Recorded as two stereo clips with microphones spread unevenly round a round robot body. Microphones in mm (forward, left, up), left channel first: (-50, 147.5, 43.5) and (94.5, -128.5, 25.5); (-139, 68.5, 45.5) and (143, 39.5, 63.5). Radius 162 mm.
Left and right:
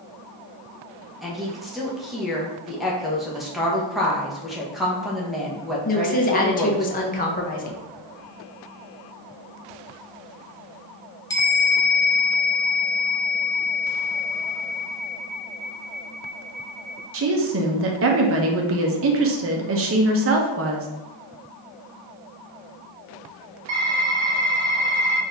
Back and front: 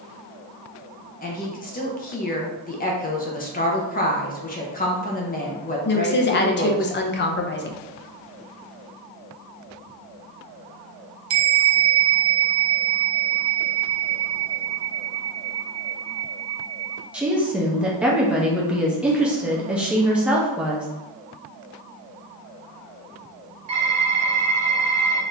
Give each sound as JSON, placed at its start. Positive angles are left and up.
{"t": 1.2, "sound": "a woman speaking", "azimuth_deg": -150, "distance_m": 0.8}
{"t": 5.8, "sound": "a woman speaking", "azimuth_deg": 170, "distance_m": 0.7}
{"t": 11.3, "sound": "a bell", "azimuth_deg": 35, "distance_m": 0.6}
{"t": 17.1, "sound": "a woman speaking", "azimuth_deg": -95, "distance_m": 0.8}
{"t": 23.7, "sound": "typing on a keyboard", "azimuth_deg": -55, "distance_m": 1.1}